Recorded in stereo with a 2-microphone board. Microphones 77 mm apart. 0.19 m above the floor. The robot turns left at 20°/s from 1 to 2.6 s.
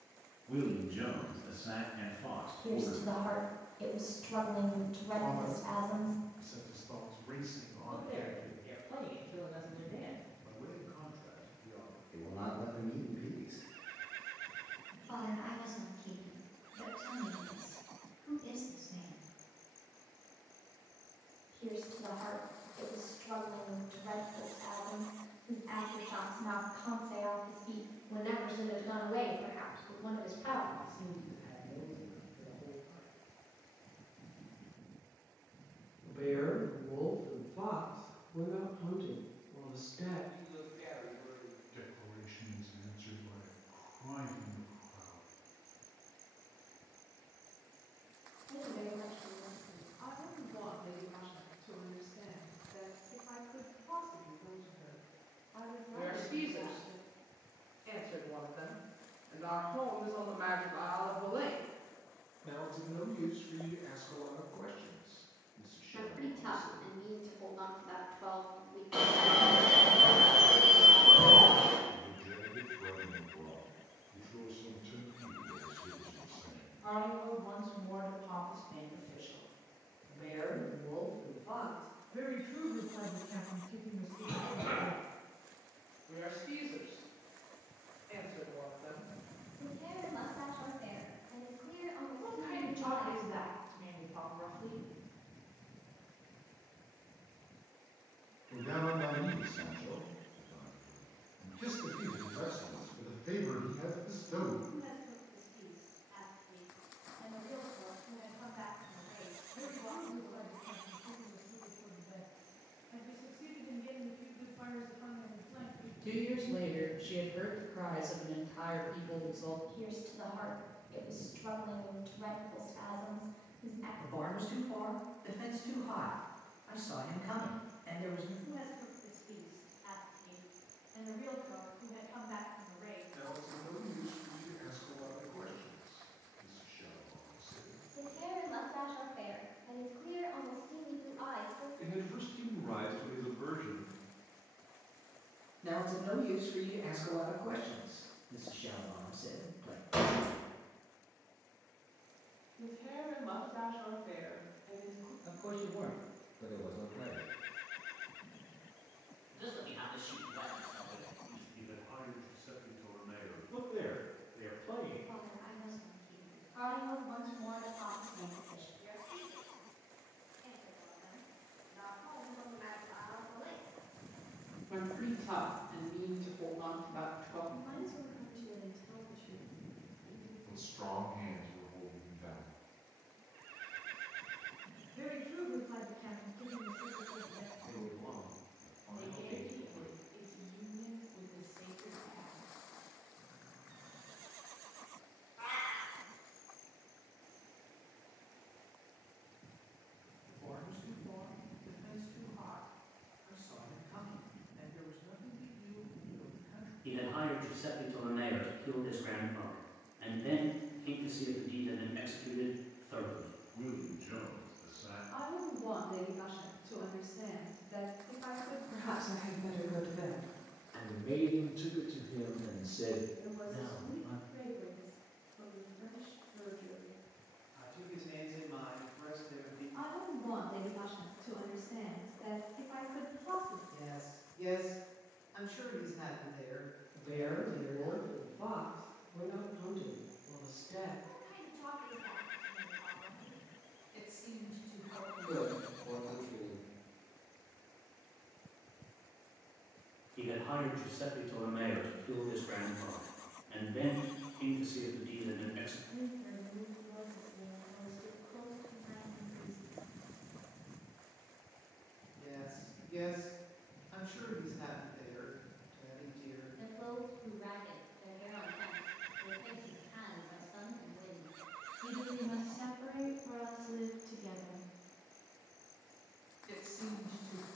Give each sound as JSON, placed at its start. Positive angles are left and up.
{"t": 0.5, "sound": "a man speaking", "azimuth_deg": 175, "distance_m": 1.2}
{"t": 2.5, "sound": "a woman speaking", "side_deg": 10, "distance_m": 1.1}
{"t": 5.2, "sound": "a man speaking", "side_deg": 5, "distance_m": 1.6}
{"t": 7.9, "sound": "a man speaking", "side_deg": 30, "distance_m": 1.4}
{"t": 10.4, "sound": "a man speaking", "side_deg": -25, "distance_m": 1.3}
{"t": 12.1, "sound": "a man speaking", "side_deg": 25, "distance_m": 1.2}
{"t": 15.1, "sound": "a woman speaking", "side_deg": 20, "distance_m": 1.7}
{"t": 21.5, "sound": "a woman speaking", "side_deg": -20, "distance_m": 1.2}
{"t": 28.1, "sound": "a woman speaking", "side_deg": 60, "distance_m": 1.8}
{"t": 30.7, "sound": "a man speaking", "side_deg": 45, "distance_m": 2.0}
{"t": 36.0, "sound": "a woman speaking", "side_deg": 5, "distance_m": 1.6}
{"t": 40.3, "sound": "a woman speaking", "side_deg": 10, "distance_m": 1.0}
{"t": 41.7, "sound": "a man speaking", "side_deg": 40, "distance_m": 1.7}
{"t": 48.5, "sound": "a woman speaking", "side_deg": 5, "distance_m": 1.1}
{"t": 50.0, "sound": "a woman speaking", "side_deg": 20, "distance_m": 1.7}
{"t": 55.9, "sound": "a woman speaking", "side_deg": -30, "distance_m": 1.3}
{"t": 62.4, "sound": "a man speaking", "side_deg": 15, "distance_m": 1.6}
{"t": 65.9, "sound": "a woman speaking", "side_deg": 0, "distance_m": 1.3}
{"t": 68.9, "sound": "an alarm", "side_deg": 0, "distance_m": 1.3}
{"t": 71.9, "sound": "a man speaking", "side_deg": 5, "distance_m": 1.8}
{"t": 76.8, "sound": "a woman speaking", "side_deg": -5, "distance_m": 1.5}
{"t": 80.1, "sound": "a woman speaking", "side_deg": 35, "distance_m": 1.2}
{"t": 82.1, "sound": "a woman speaking", "side_deg": -5, "distance_m": 1.7}
{"t": 84.2, "sound": "a cough", "side_deg": 25, "distance_m": 2.0}
{"t": 86.1, "sound": "a woman speaking", "side_deg": -30, "distance_m": 1.1}
{"t": 89.6, "sound": "a woman speaking", "side_deg": -25, "distance_m": 1.5}
{"t": 92.2, "sound": "a woman speaking", "side_deg": -20, "distance_m": 1.1}
{"t": 98.5, "sound": "a man speaking", "side_deg": 15, "distance_m": 1.2}
{"t": 104.7, "sound": "a woman speaking", "side_deg": -25, "distance_m": 1.3}
{"t": 109.5, "sound": "a woman speaking", "side_deg": -10, "distance_m": 1.6}
{"t": 116.0, "sound": "a woman speaking", "side_deg": 0, "distance_m": 1.4}
{"t": 119.7, "sound": "a woman speaking", "side_deg": -10, "distance_m": 1.3}
{"t": 124.0, "sound": "a man speaking", "side_deg": 35, "distance_m": 1.5}
{"t": 128.4, "sound": "a woman speaking", "side_deg": 50, "distance_m": 2.0}
{"t": 133.1, "sound": "a man speaking", "side_deg": -10, "distance_m": 1.4}
{"t": 137.9, "sound": "a woman speaking", "side_deg": 20, "distance_m": 1.3}
{"t": 141.8, "sound": "a man speaking", "side_deg": 20, "distance_m": 1.2}
{"t": 145.6, "sound": "a man speaking", "side_deg": -15, "distance_m": 1.1}
{"t": 149.9, "sound": "a door slam", "side_deg": 0, "distance_m": 1.6}
{"t": 152.6, "sound": "a woman speaking", "side_deg": 15, "distance_m": 1.5}
{"t": 155.2, "sound": "a man speaking", "side_deg": 50, "distance_m": 1.9}
{"t": 159.3, "sound": "a man speaking", "side_deg": -20, "distance_m": 1.4}
{"t": 161.5, "sound": "a man speaking", "side_deg": -10, "distance_m": 1.0}
{"t": 163.5, "sound": "a man speaking", "side_deg": 45, "distance_m": 1.5}
{"t": 165.1, "sound": "a woman speaking", "side_deg": 20, "distance_m": 1.2}
{"t": 166.5, "sound": "a woman speaking", "side_deg": 5, "distance_m": 2.0}
{"t": 168.8, "sound": "a woman speaking", "side_deg": -20, "distance_m": 1.2}
{"t": 174.7, "sound": "a woman speaking", "side_deg": -20, "distance_m": 1.1}
{"t": 177.5, "sound": "a woman speaking", "side_deg": 10, "distance_m": 1.7}
{"t": 180.4, "sound": "a man speaking", "side_deg": -20, "distance_m": 1.4}
{"t": 184.9, "sound": "a woman speaking", "side_deg": -30, "distance_m": 1.8}
{"t": 187.5, "sound": "a man speaking", "side_deg": 10, "distance_m": 1.0}
{"t": 188.9, "sound": "a woman speaking", "side_deg": 35, "distance_m": 1.3}
{"t": 195.4, "sound": "a cat meowing", "side_deg": 45, "distance_m": 1.4}
{"t": 200.3, "sound": "a man speaking", "side_deg": -20, "distance_m": 1.1}
{"t": 206.8, "sound": "a man speaking", "side_deg": -25, "distance_m": 1.1}
{"t": 213.5, "sound": "a man speaking", "side_deg": -20, "distance_m": 1.0}
{"t": 215.1, "sound": "a woman speaking", "side_deg": 30, "distance_m": 1.9}
{"t": 218.7, "sound": "a woman speaking", "side_deg": 0, "distance_m": 1.3}
{"t": 220.7, "sound": "a man speaking", "side_deg": 30, "distance_m": 1.5}
{"t": 223.2, "sound": "a woman speaking", "side_deg": -5, "distance_m": 1.2}
{"t": 227.5, "sound": "a man speaking", "side_deg": 40, "distance_m": 1.7}
{"t": 229.7, "sound": "a woman speaking", "side_deg": -20, "distance_m": 1.5}
{"t": 233.7, "sound": "a man speaking", "side_deg": 35, "distance_m": 1.2}
{"t": 236.9, "sound": "a woman speaking", "side_deg": 10, "distance_m": 1.0}
{"t": 241.0, "sound": "a woman speaking", "side_deg": 20, "distance_m": 1.4}
{"t": 243.9, "sound": "a woman speaking", "side_deg": 25, "distance_m": 1.6}
{"t": 245.3, "sound": "a man speaking", "side_deg": 35, "distance_m": 1.9}
{"t": 250.2, "sound": "a man speaking", "side_deg": 0, "distance_m": 1.3}
{"t": 255.9, "sound": "a woman speaking", "side_deg": -10, "distance_m": 1.1}
{"t": 262.2, "sound": "a man speaking", "side_deg": 20, "distance_m": 1.0}
{"t": 266.6, "sound": "a woman speaking", "side_deg": 25, "distance_m": 1.1}
{"t": 271.8, "sound": "a woman speaking", "side_deg": 5, "distance_m": 1.3}
{"t": 276.5, "sound": "a woman speaking", "side_deg": 15, "distance_m": 1.4}